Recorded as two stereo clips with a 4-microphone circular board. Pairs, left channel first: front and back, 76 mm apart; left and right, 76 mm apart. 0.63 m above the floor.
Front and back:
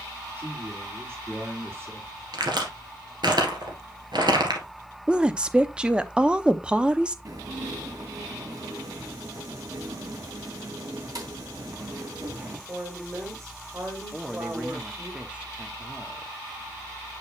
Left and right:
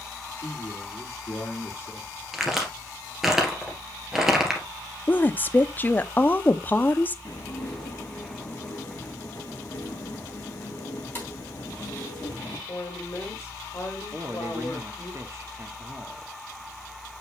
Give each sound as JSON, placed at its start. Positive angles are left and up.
{"t": 0.4, "sound": "a man speaking", "azimuth_deg": 130, "distance_m": 1.6}
{"t": 2.3, "sound": "a crack", "azimuth_deg": -175, "distance_m": 2.0}
{"t": 5.1, "sound": "a woman speaking", "azimuth_deg": 115, "distance_m": 0.6}
{"t": 7.2, "sound": "dishes clattering", "azimuth_deg": 150, "distance_m": 3.0}
{"t": 12.7, "sound": "a woman speaking", "azimuth_deg": 135, "distance_m": 3.0}
{"t": 14.1, "sound": "a man speaking", "azimuth_deg": -110, "distance_m": 1.1}